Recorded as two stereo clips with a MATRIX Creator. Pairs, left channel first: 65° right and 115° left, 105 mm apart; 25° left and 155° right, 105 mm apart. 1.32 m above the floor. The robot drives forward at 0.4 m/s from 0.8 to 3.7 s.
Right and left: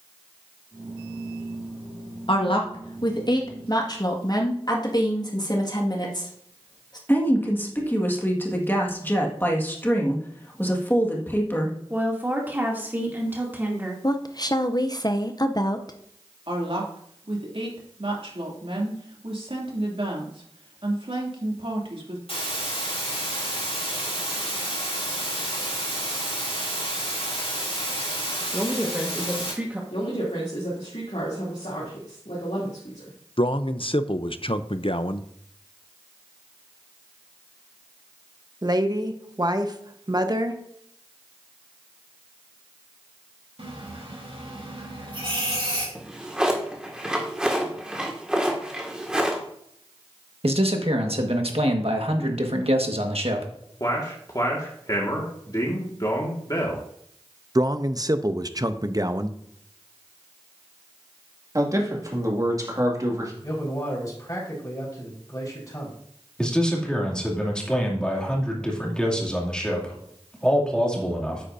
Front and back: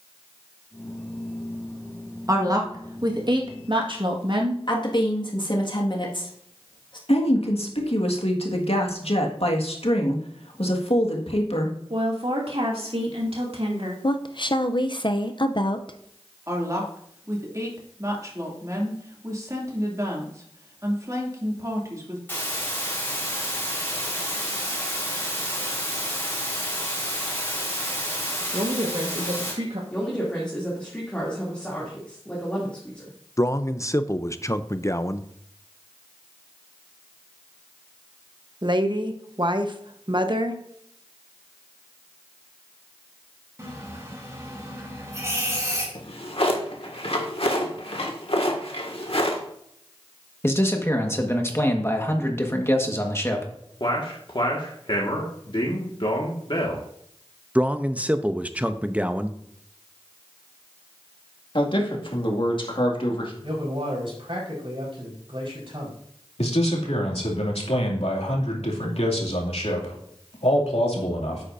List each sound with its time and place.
2.3 s a woman speaking: 100° right, 1.5 m; by 4.6 s 120° right, 1.7 m
4.7 s a woman speaking: 15° right, 1.8 m
7.1 s a woman speaking: 5° left, 1.7 m
11.9 s a woman speaking: 175° right, 2.5 m
14.0 s a woman speaking: 15° right, 0.6 m
16.5 s a woman speaking: 145° left, 2.5 m
22.3 s a hiss: 45° right, 4.5 m
28.5 s a woman speaking: 175° right, 1.5 m
29.9 s a woman speaking: 55° right, 2.5 m
33.4 s a man speaking: 35° right, 0.6 m
38.6 s a woman speaking: 165° left, 1.0 m
43.6 s a running tap: 145° left, 2.5 m
46.0 s a drawer: 30° left, 1.7 m
50.4 s a man speaking: 90° left, 1.5 m
53.8 s a man speaking: 15° right, 1.7 m
57.5 s a man speaking: 135° left, 0.6 m
61.5 s a man speaking: 55° left, 2 m
63.4 s a man speaking: 125° right, 4.5 m
66.4 s a man speaking: 15° left, 2.5 m